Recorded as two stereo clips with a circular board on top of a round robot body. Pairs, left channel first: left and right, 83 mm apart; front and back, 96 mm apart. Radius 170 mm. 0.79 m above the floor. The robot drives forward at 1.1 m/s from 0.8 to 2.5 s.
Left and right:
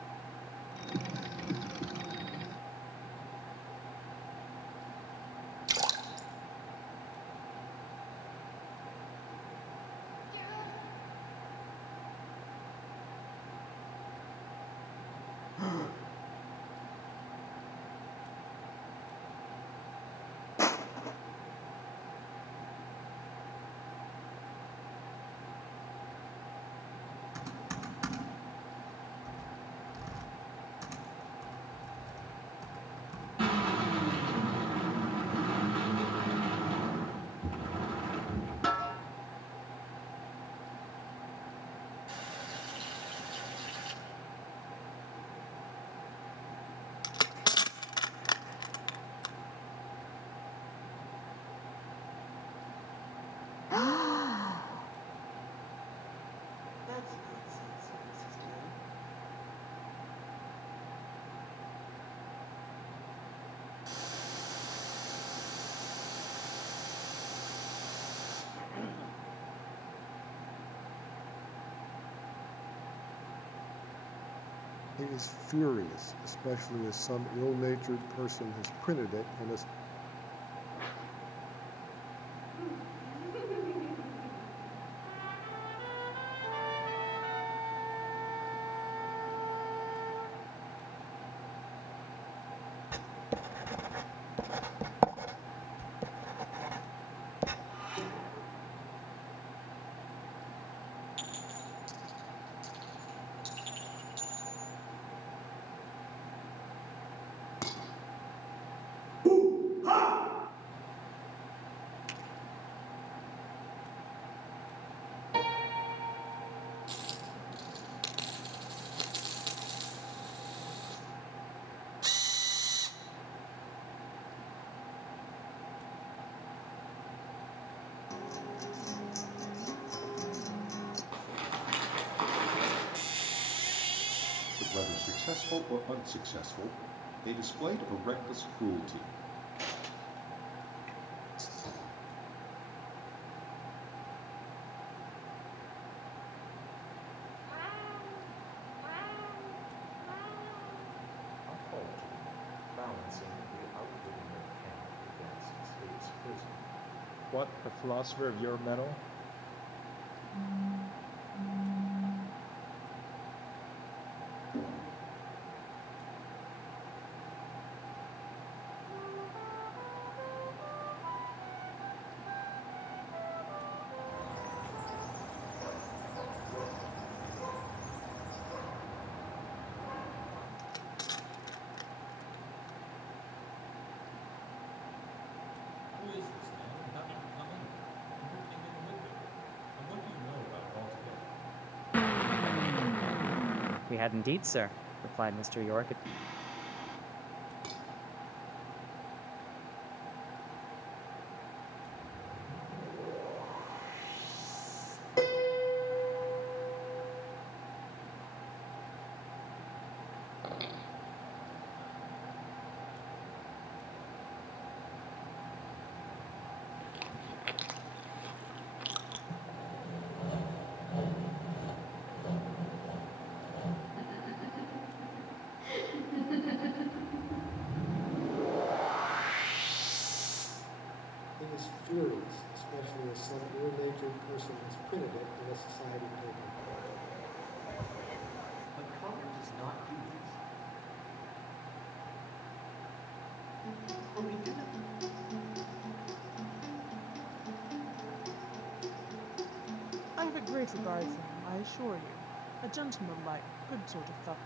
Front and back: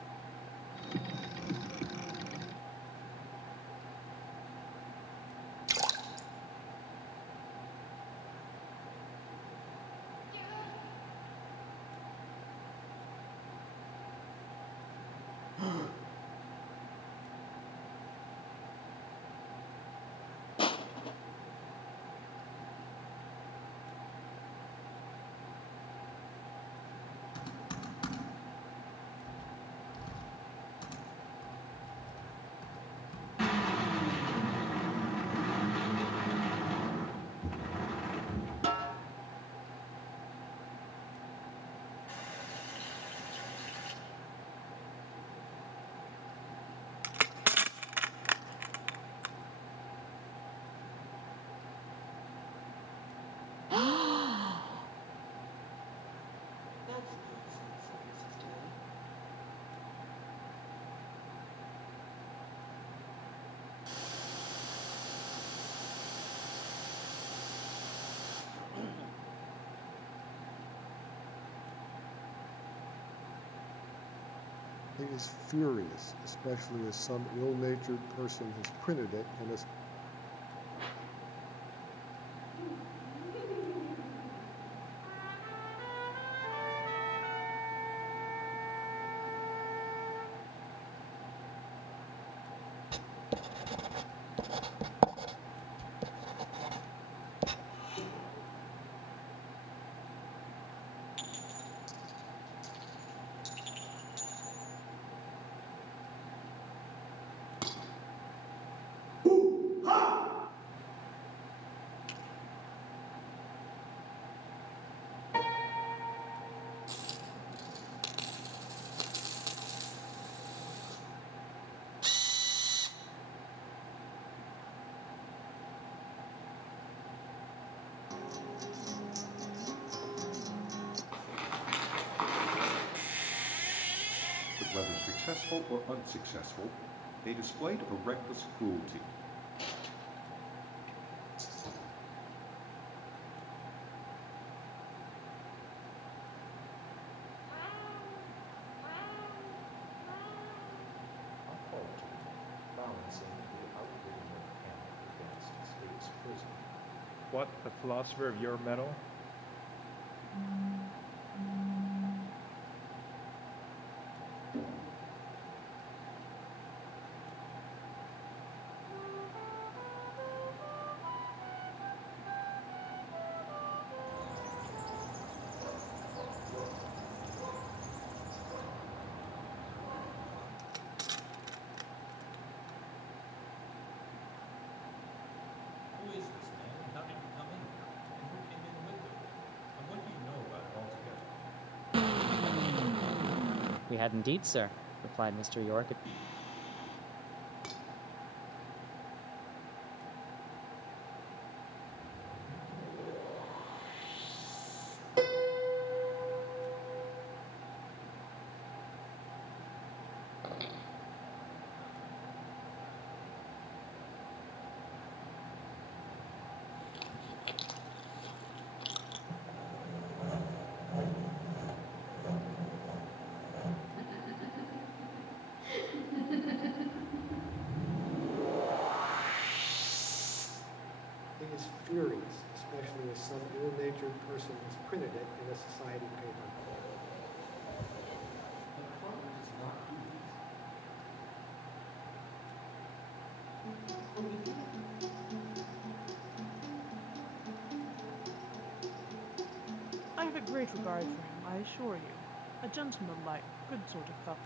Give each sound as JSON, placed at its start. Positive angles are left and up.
{"t": 5.7, "sound": "a splash", "azimuth_deg": -125, "distance_m": 2.0}
{"t": 10.3, "sound": "singing", "azimuth_deg": 50, "distance_m": 1.1}
{"t": 15.6, "sound": "a gasp", "azimuth_deg": 145, "distance_m": 1.3}
{"t": 20.6, "sound": "crushing", "azimuth_deg": 35, "distance_m": 0.6}
{"t": 27.4, "sound": "typing on a keyboard", "azimuth_deg": -35, "distance_m": 3.0}
{"t": 33.4, "sound": "a drill", "azimuth_deg": -90, "distance_m": 8.5}
{"t": 38.6, "sound": "a snare drum", "azimuth_deg": 175, "distance_m": 2.5}
{"t": 42.1, "sound": "a running tap", "azimuth_deg": -75, "distance_m": 5.5}
{"t": 47.0, "sound": "crushing", "azimuth_deg": 115, "distance_m": 1.0}
{"t": 53.7, "sound": "a gasp", "azimuth_deg": 150, "distance_m": 0.5}
{"t": 56.9, "sound": "a woman speaking", "azimuth_deg": -150, "distance_m": 4.0}
{"t": 63.9, "sound": "a hiss", "azimuth_deg": -135, "distance_m": 5.0}
{"t": 68.5, "sound": "a cough", "azimuth_deg": 160, "distance_m": 2.0}
{"t": 75.0, "sound": "a man speaking", "azimuth_deg": 45, "distance_m": 0.7}
{"t": 78.6, "sound": "a finger snap", "azimuth_deg": 100, "distance_m": 1.4}
{"t": 80.7, "sound": "a whoosh", "azimuth_deg": 160, "distance_m": 5.0}
{"t": 82.6, "sound": "laughter", "azimuth_deg": 10, "distance_m": 2.5}
{"t": 85.0, "sound": "a trumpet", "azimuth_deg": -120, "distance_m": 4.0}
{"t": 86.4, "sound": "a flute", "azimuth_deg": -120, "distance_m": 6.0}
{"t": 92.9, "sound": "writing", "azimuth_deg": -155, "distance_m": 0.6}
{"t": 97.7, "sound": "dishes clattering", "azimuth_deg": -10, "distance_m": 2.0}
{"t": 101.2, "sound": "a clink", "azimuth_deg": -95, "distance_m": 8.0}
{"t": 107.6, "sound": "dishes clattering", "azimuth_deg": 145, "distance_m": 2.5}
{"t": 109.2, "sound": "a shout", "azimuth_deg": -135, "distance_m": 0.7}
{"t": 112.1, "sound": "a finger snap", "azimuth_deg": -40, "distance_m": 5.0}
{"t": 115.3, "sound": "a piano", "azimuth_deg": -70, "distance_m": 2.5}
{"t": 116.9, "sound": "a dropped coin", "azimuth_deg": -120, "distance_m": 1.1}
{"t": 122.0, "sound": "a drill", "azimuth_deg": -135, "distance_m": 0.7}
{"t": 128.1, "sound": "a guitar", "azimuth_deg": 135, "distance_m": 1.0}
{"t": 131.1, "sound": "a rattle", "azimuth_deg": -100, "distance_m": 5.0}
{"t": 132.9, "sound": "a squeak", "azimuth_deg": -105, "distance_m": 1.0}
{"t": 134.6, "sound": "a man speaking", "azimuth_deg": -110, "distance_m": 1.9}
{"t": 139.6, "sound": "crushing", "azimuth_deg": -35, "distance_m": 4.0}
{"t": 141.4, "sound": "a gunshot", "azimuth_deg": 175, "distance_m": 9.5}
{"t": 147.4, "sound": "a cat meowing", "azimuth_deg": -45, "distance_m": 2.0}
{"t": 151.4, "sound": "a man speaking", "azimuth_deg": -150, "distance_m": 4.0}
{"t": 157.3, "sound": "a man speaking", "azimuth_deg": 70, "distance_m": 0.8}
{"t": 160.3, "sound": "a phone buzzing", "azimuth_deg": 120, "distance_m": 4.5}
{"t": 164.5, "sound": "knocking", "azimuth_deg": 145, "distance_m": 10.0}
{"t": 168.9, "sound": "a flute", "azimuth_deg": -140, "distance_m": 0.5}
{"t": 174.1, "sound": "a bird", "azimuth_deg": 160, "distance_m": 3.0}
{"t": 180.6, "sound": "crushing", "azimuth_deg": 135, "distance_m": 0.9}
{"t": 186.0, "sound": "a man speaking", "azimuth_deg": -85, "distance_m": 6.5}
{"t": 191.9, "sound": "a drill", "azimuth_deg": 160, "distance_m": 1.1}
{"t": 193.9, "sound": "a man speaking", "azimuth_deg": -145, "distance_m": 0.5}
{"t": 196.1, "sound": "singing", "azimuth_deg": -10, "distance_m": 2.5}
{"t": 197.6, "sound": "dishes clattering", "azimuth_deg": -95, "distance_m": 3.0}
{"t": 201.8, "sound": "a whoosh", "azimuth_deg": -35, "distance_m": 6.5}
{"t": 205.2, "sound": "a piano", "azimuth_deg": 140, "distance_m": 3.0}
{"t": 210.4, "sound": "breathing", "azimuth_deg": -125, "distance_m": 5.5}
{"t": 216.7, "sound": "chewing", "azimuth_deg": -15, "distance_m": 1.3}
{"t": 219.3, "sound": "sawing", "azimuth_deg": 120, "distance_m": 2.0}
{"t": 224.0, "sound": "laughter", "azimuth_deg": 180, "distance_m": 9.5}
{"t": 226.9, "sound": "a whoosh", "azimuth_deg": -170, "distance_m": 7.0}
{"t": 231.4, "sound": "a man speaking", "azimuth_deg": 100, "distance_m": 3.0}
{"t": 236.6, "sound": "frying", "azimuth_deg": 20, "distance_m": 0.6}
{"t": 238.8, "sound": "a man speaking", "azimuth_deg": -10, "distance_m": 3.5}
{"t": 243.6, "sound": "a guitar", "azimuth_deg": -170, "distance_m": 3.0}
{"t": 250.2, "sound": "a woman speaking", "azimuth_deg": -115, "distance_m": 0.7}